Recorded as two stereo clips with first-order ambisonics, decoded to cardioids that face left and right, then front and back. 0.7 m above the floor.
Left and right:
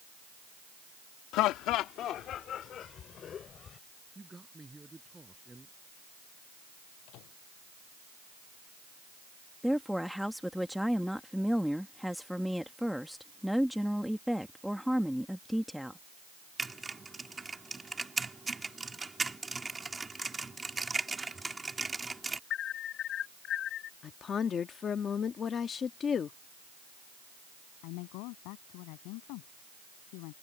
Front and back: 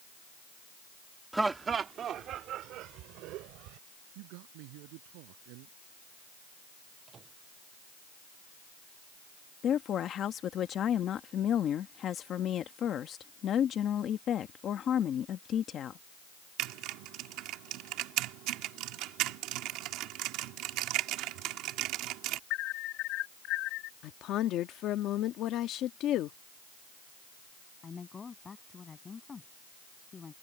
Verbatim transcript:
You got me here to talk, and... Therefore a house with which I am not familiar has for me at first no general effect or harmony of detail. I pondered for a moment what I should do. I may go back to where I came from, he went.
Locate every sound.
1.3 s laughter: 95° left; by 3.8 s 155° left
4.2 s a man speaking: 170° right
7.1 s a microwave: 115° left
9.6 s a woman speaking: straight ahead
16.6 s typing on a keyboard: 170° right
22.5 s an alarm: 35° left
24.0 s a woman speaking: 30° left
27.8 s a woman speaking: 75° left